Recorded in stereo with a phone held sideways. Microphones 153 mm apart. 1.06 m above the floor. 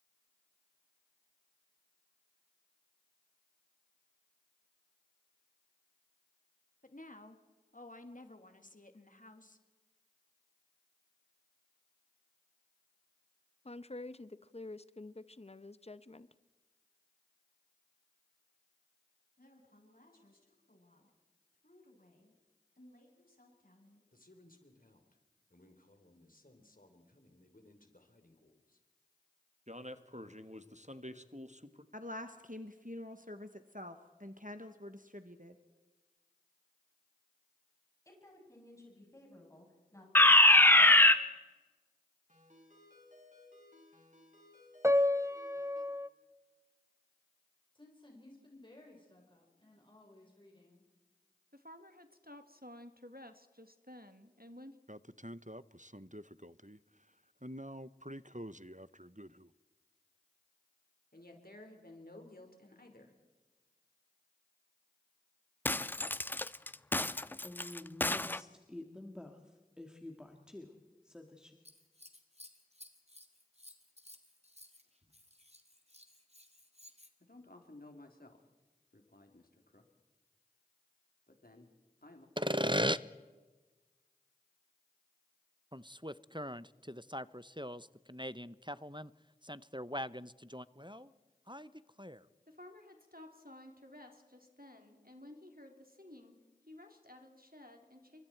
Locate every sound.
6.8 s a woman speaking: 60° left (ahead or behind), 2 m
13.7 s a woman speaking: 40° left (ahead or behind), 0.8 m
19.4 s a woman speaking: 70° left (ahead or behind), 8 m
24.1 s a man speaking: 65° left (ahead or behind), 3.5 m
29.7 s a man speaking: 50° right (ahead or behind), 1.4 m
31.9 s a woman speaking: 60° right (ahead or behind), 1.2 m
38.0 s a woman speaking: 20° left (ahead or behind), 8 m
40.1 s a fire alarm: 15° left (ahead or behind), 1.2 m
42.3 s a ringtone: 50° right (ahead or behind), 6 m
44.8 s a piano: 20° right (ahead or behind), 0.9 m
47.8 s a woman speaking: 30° left (ahead or behind), 4.5 m
51.5 s a woman speaking: 75° right (ahead or behind), 1.7 m
54.9 s a man speaking: 55° right (ahead or behind), 0.6 m
61.1 s a woman speaking: 80° left, 4.5 m
65.7 s breaking glass: 15° left (ahead or behind), 0.5 m
67.4 s a woman speaking: 5° right (ahead or behind), 1.7 m
71.7 s scissors: 45° right (ahead or behind), 2 m
77.2 s a man speaking: 75° left (ahead or behind), 3 m
82.4 s sawing: 30° right (ahead or behind), 0.5 m
85.7 s a man speaking: 30° right (ahead or behind), 0.6 m
90.8 s a man speaking: 30° right (ahead or behind), 0.7 m
92.5 s a woman speaking: 75° right (ahead or behind), 3.5 m